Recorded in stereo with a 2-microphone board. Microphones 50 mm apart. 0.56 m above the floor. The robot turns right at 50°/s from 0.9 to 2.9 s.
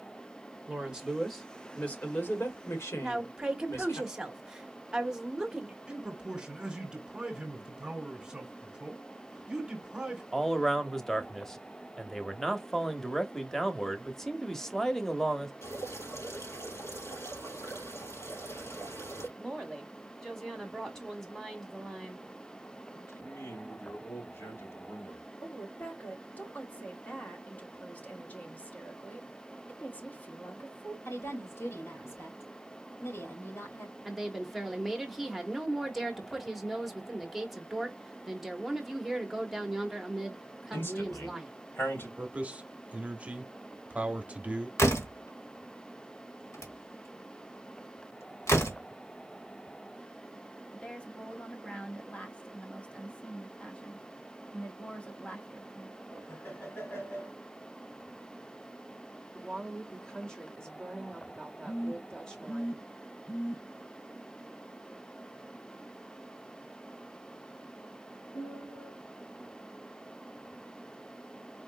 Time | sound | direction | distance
0.7 | a woman speaking | 20° right | 1.6 m
3.0 | a woman speaking | 15° right (ahead or behind) | 1.1 m
5.9 | a man speaking | 15° right (ahead or behind) | 1.8 m
10.3 | a man speaking | 10° left (ahead or behind) | 0.7 m
15.6 | dripping | 70° left (ahead or behind) | 3.5 m
19.4 | a woman speaking | 10° left (ahead or behind) | 0.9 m
22.9 | a man speaking | 65° left (ahead or behind) | 3 m
25.4 | a woman speaking | 35° left (ahead or behind) | 1.4 m
31.1 | a woman speaking | 65° left (ahead or behind) | 3 m
34.0 | a woman speaking | centre (ahead or behind) | 1.3 m
40.7 | a man speaking | 55° left (ahead or behind) | 3 m
42.2 | a man speaking | 25° right (ahead or behind) | 0.8 m
44.8 | a door slam | 75° left (ahead or behind) | 1.4 m
50.7 | a woman speaking | 25° left (ahead or behind) | 0.8 m
56.1 | laughter | 55° left (ahead or behind) | 3.5 m
59.4 | a woman speaking | 15° left (ahead or behind) | 1.1 m
61.6 | a phone buzzing | 80° left | 2.5 m
68.3 | a piano | 80° left | 2.0 m